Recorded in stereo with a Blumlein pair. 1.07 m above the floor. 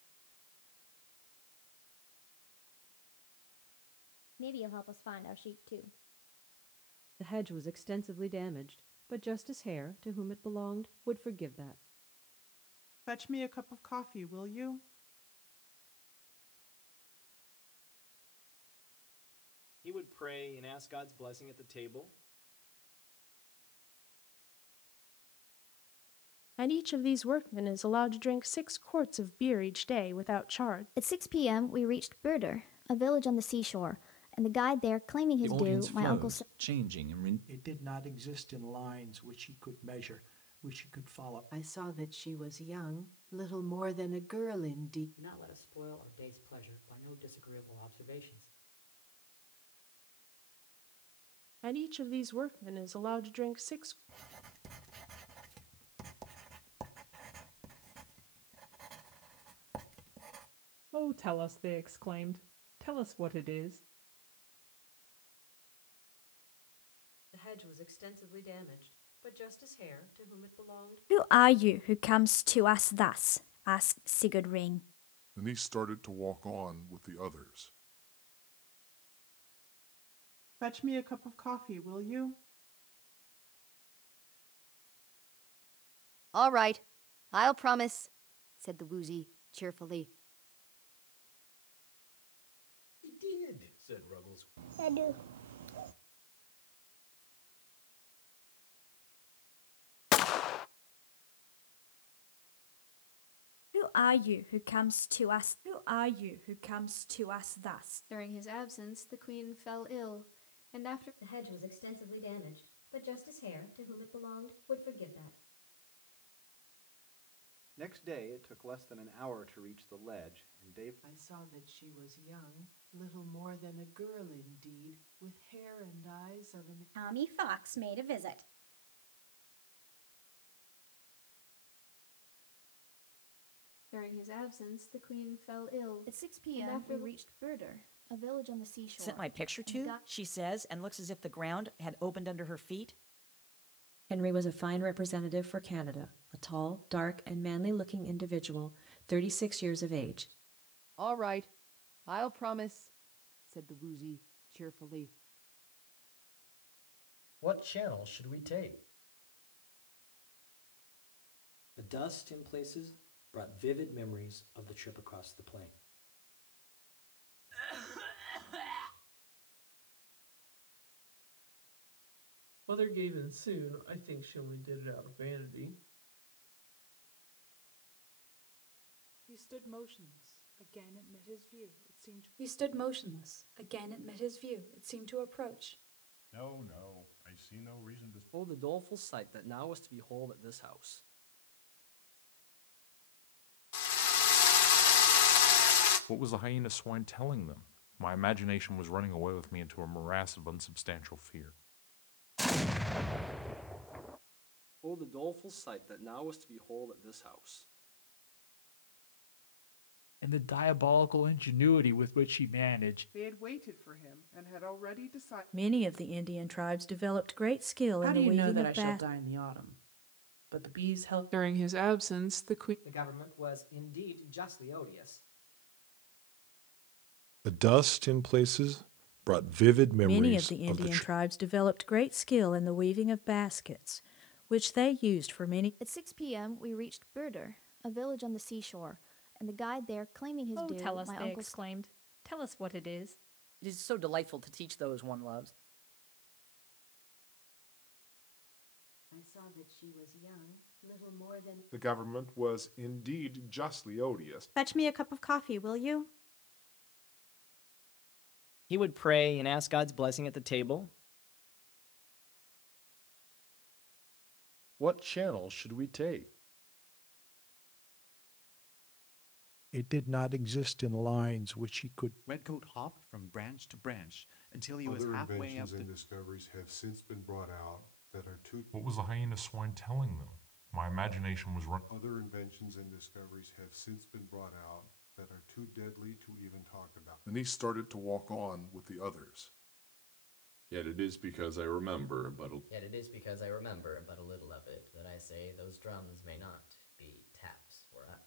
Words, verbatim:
Maybe you'll help us find our sheep, too. The hedge was extensively damaged, but Justice Hare, to whom it belonged, would forgive that. Fetch me a cup of coffee, will you? He would pray and ask God's blessing at the table. And each of these workmen is allowed to drink six quarts of beer each day without charge. At six p.m., we reached Burdur, a village on the seashore, and the guide there, claiming his due, my uncle said, changing and re- it did not exist in lines which he could measure, which he could follow. I saw that she was young, little more than a girl indeed. Do not let us spoil our day's pleasure by no disagreeable observations. And each of these workmen is allowed to drink six... Oh, tell us, they exclaimed. Tell us what it is. The hedge was extensively damaged, but Justice Hare, to whom it belonged... Who are you who comes to us thus? Asked Sigurd Ring. Then he started to walk on with the others. Fetch me a cup of coffee, will you? All right, I'll promise, said the woozy cheerfully. He did, said Ruggles. I do. Who are you who comes to us? Who are you who comes to us thus? During his absence, the queen fell ill, and after the hedge was extensively damaged, but Justice Hare, to whom it belonged, would forgive that. Next day, it took less than an hour to reach the ledge, and Dave... I saw that she was young, little more than a girl indeed, with hair and eyes of an... Tommy Fox made a visit. During his absence, the queen fell ill. At six p.m., we reached Burdur, a village on the seashore. Sent my picture to, got... she says, and looks as if the ground had opened under her feet. Henry was a fine representative for Canada, a tall, dark, and manly-looking individual, thirty-six years of age. All right, I'll promise, said the woozy cheerfully. What channel should we take? The dust in places brought vivid memories of the trip across the plain. Mother gave in soon. I think she only did it out of vanity. He stood motionless. Again it met his view. It seemed to... He stood motionless. Again it met his view. It seemed to approach. No, no. I see no reason to... Oh, the doleful sight that now was to behold at this house. What was the hyena swine telling them? My imagination was running away with me into a morass of unsubstantial fear. Oh, the doleful sight that now was to behold at this house. And the diabolical ingenuity with which he managed. They had waited for him and had already decided. Many of the Indian tribes developed great skill in the weaving of baskets. How do you know that I shall die in the autumn? But the bees helped. During his absence, the queen... The government was indeed justly odious. The dust in places brought vivid memories of the... Many of the Indian tribes developed great skill in the weaving of baskets, which they used for many... At six p.m., we reached Burdur, a village on the seashore, and the guide there, claiming his due... Oh, tell us, they uncle exclaimed. Tell us what it is. It is so delightful to teach those one loves. I saw that she was young, little more than... The government was indeed justly odious. Fetch me a cup of coffee, will you? He would pray and ask God's blessing at the table. What channel should we take? It did not exist in lines which he could... Redcoat hopped from branch to branch until he was halfway up the... Other inventions and discoveries have since been brought out that are too... What was the hyena swine telling them? My imagination was run... Other inventions and discoveries have since been brought out that are too deadly to even talk about. And he started to walk on with the others. Yet it is because I remember but a... Yet it is because I remember but a little of it that I say those drums may not be taps for us.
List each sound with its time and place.
4.4 s a woman speaking: 60° left, 0.8 m
7.2 s a woman speaking: 15° right, 0.7 m
13.1 s a woman speaking: 15° left, 1.3 m
19.8 s a man speaking: 20° left, 2.5 m
26.6 s a woman speaking: 30° left, 0.8 m
31.0 s a woman speaking: 25° left, 0.7 m
35.4 s a man speaking: 50° right, 1.3 m
37.5 s a man speaking: 25° right, 3 m
41.5 s a woman speaking: 5° right, 2 m
45.2 s a man speaking: 70° left, 4 m
51.6 s a woman speaking: 30° right, 1.5 m
54.1 s writing: 25° right, 2 m
60.9 s a woman speaking: 40° right, 1.0 m
67.3 s a woman speaking: 55° left, 3.5 m
71.1 s a woman speaking: 45° left, 0.8 m
75.4 s a man speaking: 20° right, 1.0 m
80.6 s a woman speaking: 25° right, 2 m
86.3 s a woman speaking: 25° right, 0.5 m
93.0 s a man speaking: 65° left, 3.5 m
94.6 s a child speaking: 60° right, 0.9 m
100.1 s a gunshot: 35° left, 0.5 m
103.7 s a woman speaking: 65° left, 0.9 m
105.7 s a woman speaking: 50° right, 1.7 m
108.1 s a woman speaking: 30° left, 2 m
111.2 s a woman speaking: 70° left, 4 m
117.8 s a man speaking: 20° right, 3 m
121.0 s a woman speaking: 50° right, 2 m
127.0 s a woman speaking: 55° right, 1.8 m
133.9 s a woman speaking: 55° left, 2.5 m
136.1 s a woman speaking: 50° right, 1.7 m
139.0 s a man speaking: 5° right, 1.2 m
144.1 s a woman speaking: 15° right, 1.7 m
151.0 s a woman speaking: 25° right, 0.6 m
157.4 s a man speaking: 50° left, 3.5 m
161.8 s a man speaking: 55° left, 3 m
167.5 s a cough: 25° right, 3 m
172.7 s a woman speaking: 65° right, 2.0 m
179.3 s a woman speaking: 5° right, 3 m
182.4 s a woman speaking: 30° right, 2.5 m
186.3 s a man speaking: 40° left, 3 m
188.3 s a man speaking: 50° right, 1.1 m
193.7 s a drill: 55° left, 2.5 m
196.1 s a man speaking: 45° left, 0.9 m
202.4 s an explosion: straight ahead, 0.6 m
204.8 s a man speaking: 15° right, 2.5 m
210.2 s a man speaking: 70° left, 0.9 m
213.1 s a woman speaking: 35° left, 1.9 m
215.5 s a woman speaking: 10° right, 1.6 m
218.0 s a woman speaking: 60° right, 1.6 m
221.3 s a woman speaking: 25° right, 1.3 m
222.8 s a man speaking: 65° left, 3 m
227.4 s a man speaking: 40° right, 0.7 m
230.0 s a woman speaking: 25° left, 0.7 m
235.8 s a woman speaking: 5° right, 1.0 m
240.6 s a woman speaking: 5° left, 1.3 m
243.6 s a man speaking: 40° right, 1.0 m
249.1 s a woman speaking: 60° left, 2.5 m
251.7 s a man speaking: 10° left, 2 m
254.6 s a woman speaking: 20° left, 1.4 m
258.7 s a man speaking: 30° left, 0.8 m
264.8 s a man speaking: 20° right, 1.5 m
269.7 s a man speaking: straight ahead, 0.5 m
272.3 s a man speaking: 35° left, 1.3 m
274.9 s a man speaking: 60° left, 3.5 m
278.7 s a man speaking: 20° right, 3.5 m
281.9 s a man speaking: 65° left, 2 m
287.3 s a man speaking: 15° left, 2 m
290.7 s a man speaking: 30° right, 2.5 m
292.7 s a man speaking: 60° left, 4 m